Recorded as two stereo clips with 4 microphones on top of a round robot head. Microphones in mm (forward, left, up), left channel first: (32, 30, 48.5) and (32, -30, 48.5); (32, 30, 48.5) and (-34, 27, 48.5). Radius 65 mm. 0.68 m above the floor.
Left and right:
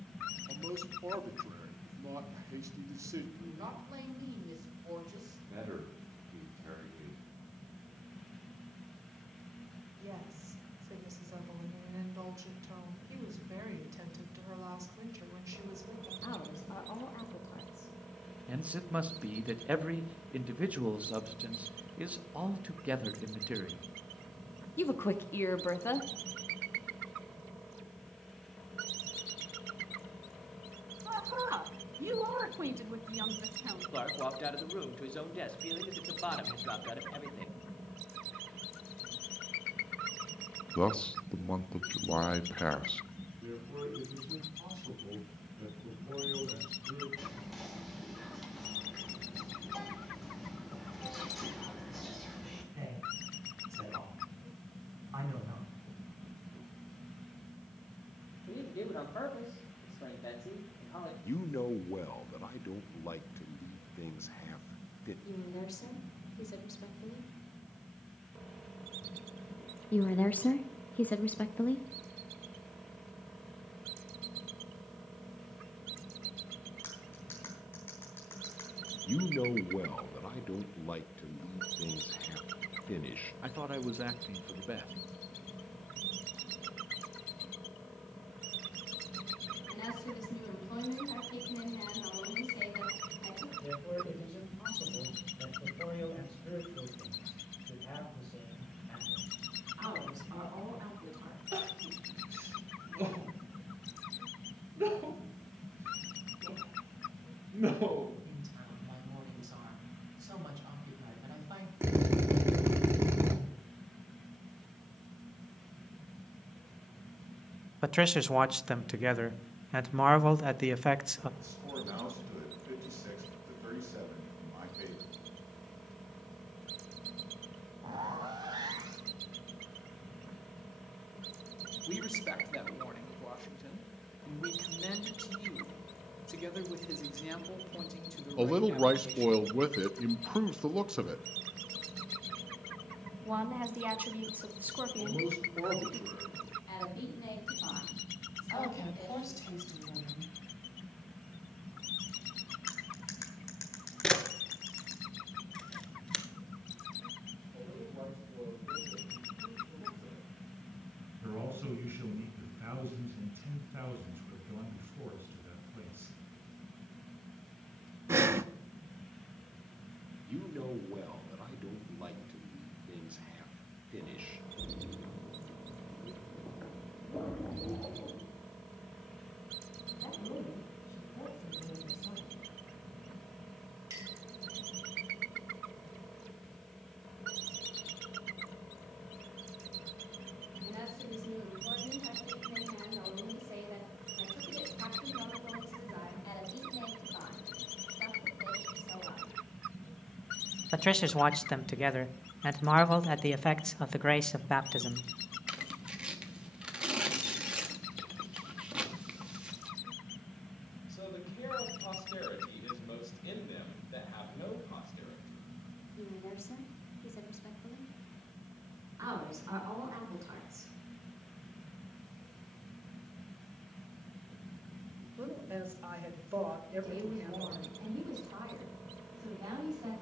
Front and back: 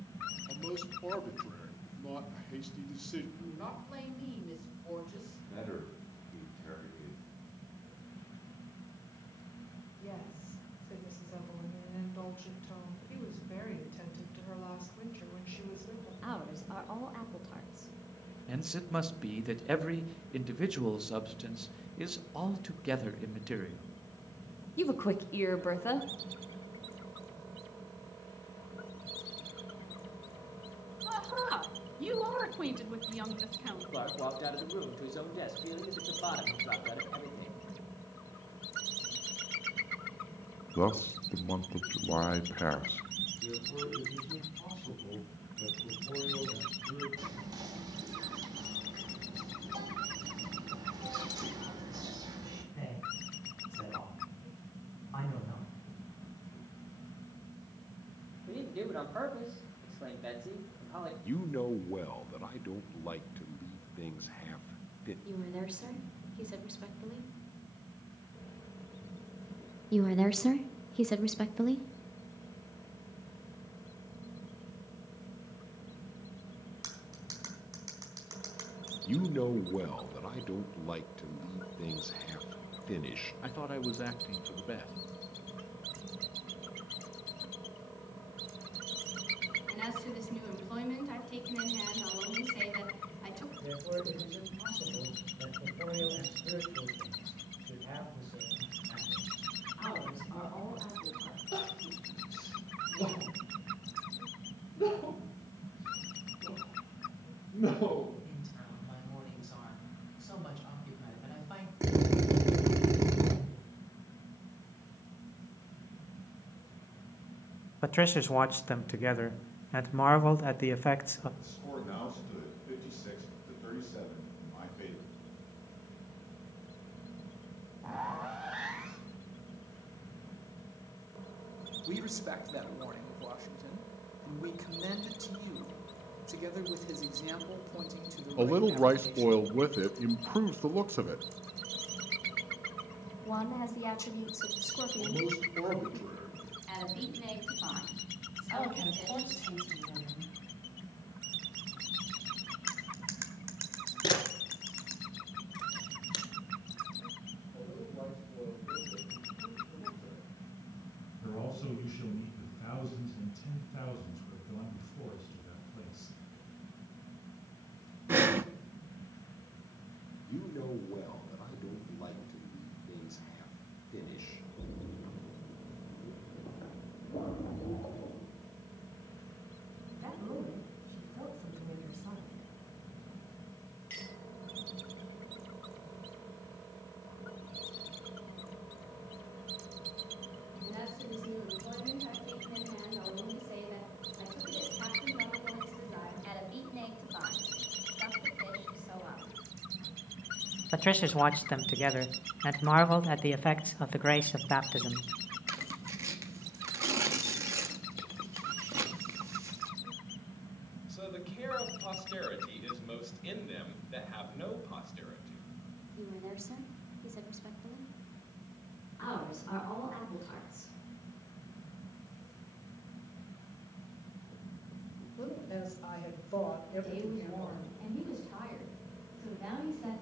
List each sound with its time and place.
0.5 s a man speaking: 80° right, 1.7 m
3.4 s a woman speaking: 85° right, 3.5 m
5.5 s a man speaking: 65° right, 2 m
10.0 s a woman speaking: 65° right, 3 m
16.2 s a woman speaking: 100° left, 1.0 m
18.5 s a man speaking: 110° right, 0.9 m
24.8 s a woman speaking: 50° left, 1.0 m
31.1 s a woman speaking: 105° right, 1.2 m
33.9 s a man speaking: 20° left, 1.4 m
40.8 s a man speaking: 30° left, 0.7 m
43.4 s a man speaking: 70° right, 5.5 m
47.2 s whispering: straight behind, 3 m
52.7 s a man speaking: 60° right, 7 m
58.5 s a man speaking: 110° left, 1.8 m
61.2 s a man speaking: 60° left, 0.7 m
65.2 s a woman speaking: 110° left, 2.5 m
69.9 s a woman speaking: 85° left, 0.6 m
76.8 s cutlery clinking: 150° left, 4.5 m
79.1 s a man speaking: 65° left, 0.6 m
83.4 s a man speaking: 50° right, 0.6 m
89.7 s a woman speaking: 90° left, 5 m
93.6 s a man speaking: 170° left, 3.5 m
99.8 s a woman speaking: 70° right, 5.5 m
101.5 s crying: 45° right, 3 m
108.2 s a woman speaking: 85° right, 5 m
111.8 s a drill: 135° right, 1.2 m
117.8 s a man speaking: 15° right, 0.5 m
121.4 s a man speaking: 60° right, 4.5 m
127.8 s a zipper: 95° right, 1.1 m
131.8 s a man speaking: 175° left, 1.6 m
138.4 s a man speaking: 160° right, 0.6 m
143.2 s a woman speaking: 35° right, 1.6 m
145.0 s a man speaking: 140° right, 2.5 m
146.7 s a woman speaking: 95° left, 5 m
148.5 s a woman speaking: 65° left, 3 m
152.7 s cutlery clinking: 130° left, 1.5 m
154.0 s a camera shutter: 15° left, 1.6 m
157.5 s a man speaking: 65° right, 4 m
161.2 s a man speaking: 40° right, 4.5 m
168.1 s breathing: 125° right, 0.6 m
170.3 s a man speaking: 25° right, 1.8 m
174.6 s a splash: 15° left, 1.9 m
179.9 s a woman speaking: 135° left, 6 m
183.9 s a clink: 65° right, 5 m
190.6 s a woman speaking: 130° right, 3 m
196.2 s a woman speaking: 115° left, 4.5 m
200.7 s a man speaking: 25° left, 0.6 m
205.5 s tearing paper: 160° right, 1.3 m
210.9 s a man speaking: 95° left, 3.5 m
216.0 s a woman speaking: 140° left, 1.7 m
219.0 s a woman speaking: 60° right, 8 m
225.2 s a woman speaking: 40° right, 3 m
226.7 s a woman speaking: 95° right, 5.5 m